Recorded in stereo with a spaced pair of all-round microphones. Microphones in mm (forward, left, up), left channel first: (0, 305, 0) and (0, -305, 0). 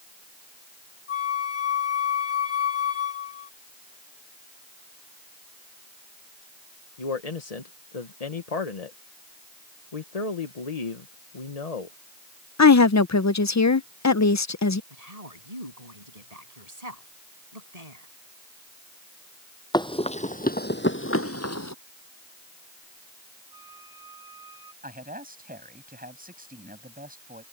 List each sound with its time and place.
1.1 s a flute: 55° left (ahead or behind)
7.0 s a man speaking: 70° left (ahead or behind)
12.6 s a woman speaking: 30° left (ahead or behind)
14.9 s a woman speaking: 75° right (ahead or behind)
19.7 s running footsteps: 5° left (ahead or behind); by 21.8 s 25° left (ahead or behind)
23.5 s a flute: 75° right (ahead or behind)
24.8 s a man speaking: 15° right (ahead or behind)